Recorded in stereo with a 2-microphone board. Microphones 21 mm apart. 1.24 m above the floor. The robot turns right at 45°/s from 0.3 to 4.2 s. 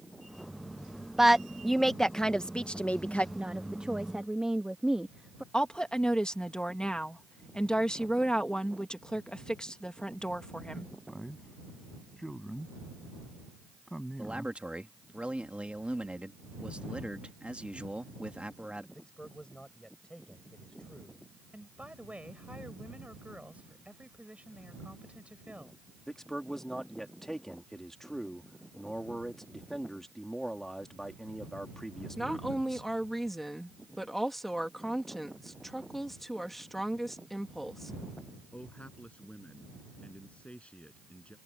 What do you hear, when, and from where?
1.2 s a woman speaking: 15° right; by 3.2 s 75° left
3.4 s a woman speaking: 70° right; by 5.4 s 30° right
5.5 s a woman speaking: 40° left (ahead or behind)
11.1 s a man speaking: 10° left (ahead or behind)
14.2 s a man speaking: 65° right (ahead or behind)
18.9 s a man speaking: 45° left (ahead or behind)
21.5 s a woman speaking: 85° right
26.1 s a man speaking: 20° left (ahead or behind)
32.2 s a woman speaking: 10° left (ahead or behind)
38.5 s a man speaking: 65° left (ahead or behind)